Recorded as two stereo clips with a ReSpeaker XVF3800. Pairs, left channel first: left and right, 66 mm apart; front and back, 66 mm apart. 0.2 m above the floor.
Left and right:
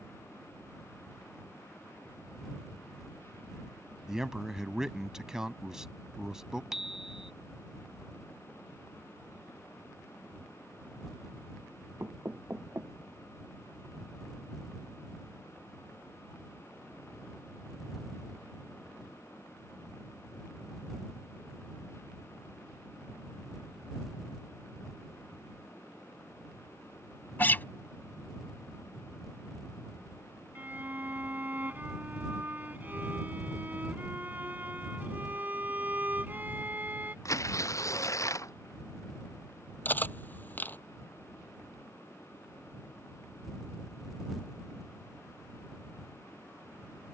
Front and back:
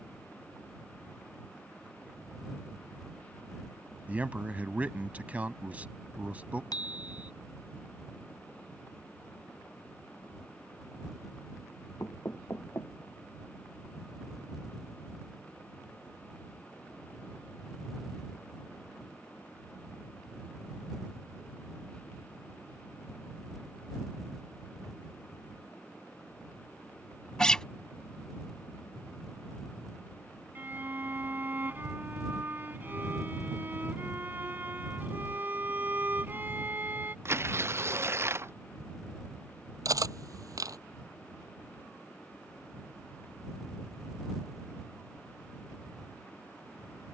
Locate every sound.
4.1 s a man speaking: 160° right
6.7 s a bicycle bell: 5° right
12.0 s knocking: 40° right
27.4 s a guitar: 65° left
30.6 s a violin: 140° right
37.2 s tearing paper: 130° left
39.9 s cutlery clinking: 150° left